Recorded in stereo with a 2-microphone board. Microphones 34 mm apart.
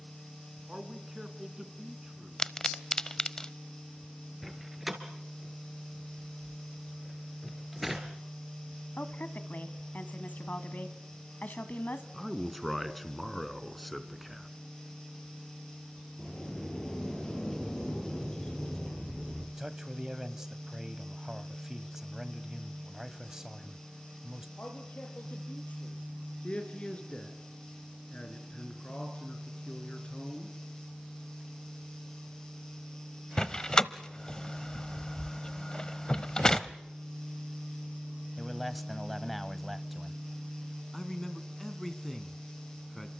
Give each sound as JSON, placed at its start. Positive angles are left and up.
{"t": 0.7, "sound": "a man speaking", "side_deg": -15, "distance_m": 3.5}
{"t": 2.4, "sound": "a pop", "side_deg": 20, "distance_m": 0.7}
{"t": 4.4, "sound": "a door slam", "side_deg": -5, "distance_m": 3.5}
{"t": 9.0, "sound": "a woman speaking", "side_deg": 55, "distance_m": 1.8}
{"t": 12.1, "sound": "a man speaking", "side_deg": 0, "distance_m": 2.5}
{"t": 16.2, "sound": "a sliding door", "side_deg": 20, "distance_m": 4.5}
{"t": 19.6, "sound": "a man speaking", "side_deg": -15, "distance_m": 1.4}
{"t": 24.6, "sound": "a man speaking", "side_deg": 55, "distance_m": 6.5}
{"t": 26.4, "sound": "a man speaking", "side_deg": 30, "distance_m": 4.5}
{"t": 33.4, "sound": "a door slam", "side_deg": 20, "distance_m": 1.0}
{"t": 38.4, "sound": "a man speaking", "side_deg": 0, "distance_m": 1.4}
{"t": 40.9, "sound": "a man speaking", "side_deg": 10, "distance_m": 2.0}